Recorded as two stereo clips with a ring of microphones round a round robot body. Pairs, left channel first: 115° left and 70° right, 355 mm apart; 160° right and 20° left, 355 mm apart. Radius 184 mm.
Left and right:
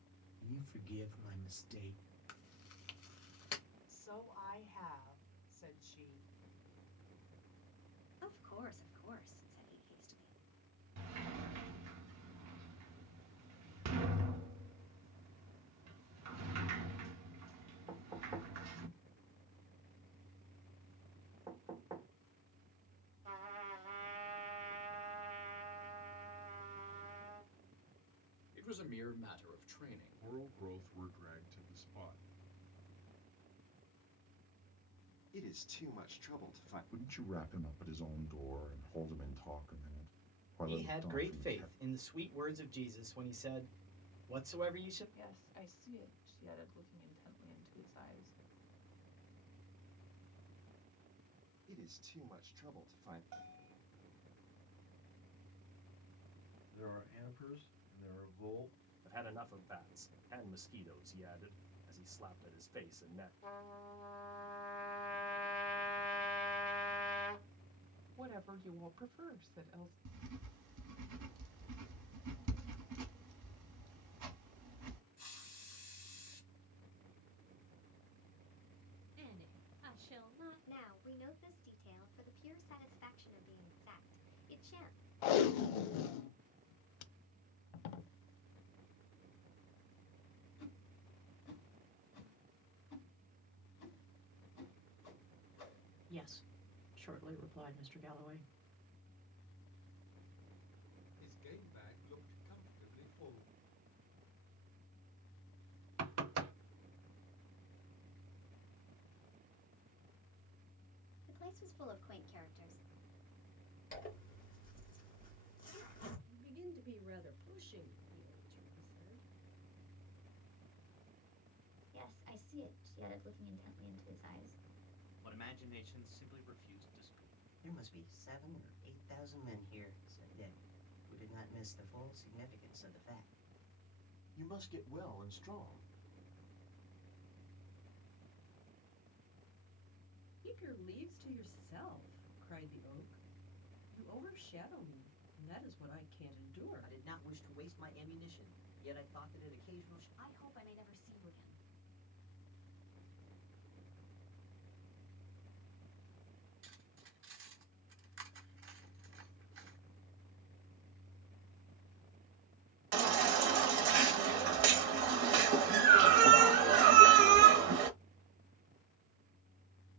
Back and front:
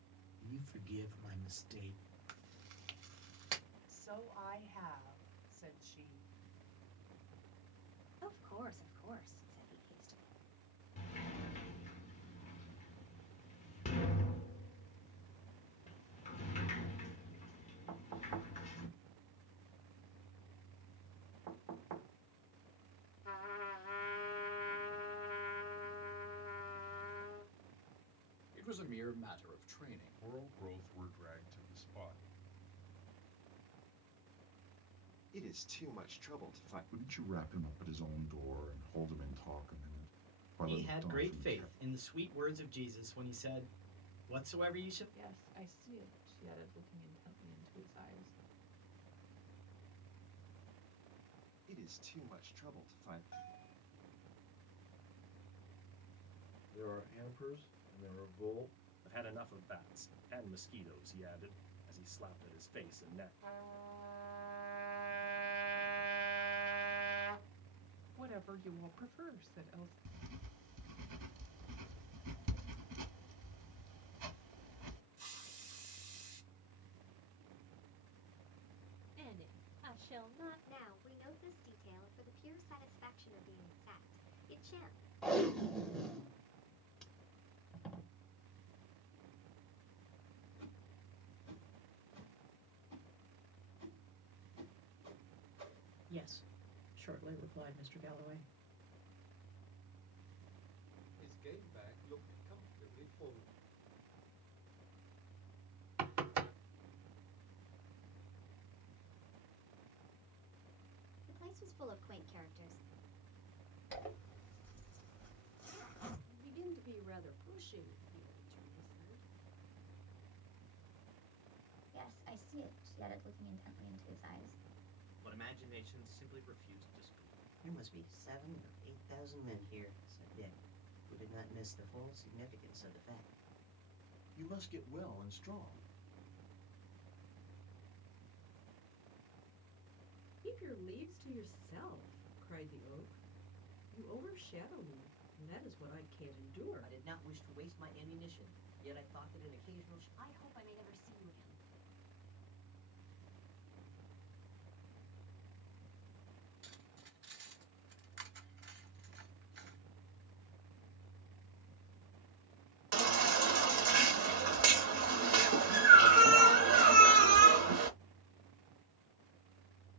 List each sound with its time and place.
0.4 s a man speaking: 55° left, 1.1 m
2.3 s chewing: 60° left, 0.7 m
3.9 s a woman speaking: 70° left, 1.3 m
8.2 s a woman speaking: 95° left, 1.6 m
11.0 s a sliding door: 90° right, 0.6 m
17.9 s knocking: 10° left, 0.9 m
23.2 s a trumpet: 120° right, 1.1 m
28.6 s a man speaking: 125° left, 1.3 m
30.2 s a man speaking: 70° right, 1.0 m
35.3 s a man speaking: 115° left, 0.9 m
36.9 s a man speaking: 30° left, 0.9 m
40.7 s a man speaking: 5° left, 1.5 m
45.1 s a woman speaking: 85° left, 1.4 m
51.7 s a man speaking: 5° left, 0.9 m
53.3 s a bell: 100° right, 0.9 m
56.7 s a man speaking: 145° left, 1.3 m
59.0 s a man speaking: 5° left, 1.0 m
63.4 s a trumpet: 50° left, 1.3 m
68.2 s a woman speaking: 5° left, 0.9 m
70.0 s writing: 20° right, 1.0 m
75.2 s a hiss: 55° left, 1.7 m
79.2 s a woman speaking: 35° right, 0.8 m
80.7 s a woman speaking: 155° left, 1.1 m
85.2 s tape being pulled: 115° left, 0.5 m
90.6 s a whoosh: 95° left, 2 m
96.1 s a woman speaking: 25° left, 1.3 m
101.2 s a man speaking: 110° left, 1.9 m
106.0 s knocking: 20° right, 0.8 m
111.3 s a woman speaking: 90° left, 1.8 m
113.9 s a zipper: 125° left, 1.4 m
116.3 s a woman speaking: 10° right, 1.1 m
121.9 s a woman speaking: 10° right, 1.4 m
125.2 s a man speaking: 75° left, 1.2 m
127.6 s a man speaking: 80° left, 2 m
134.4 s a man speaking: straight behind, 1.2 m
140.4 s a woman speaking: 150° left, 1.3 m
146.8 s a man speaking: 65° left, 1.8 m
150.2 s a woman speaking: 60° left, 1.4 m
156.6 s cutlery clinking: 25° right, 0.8 m
162.9 s a baby crying: 30° right, 0.8 m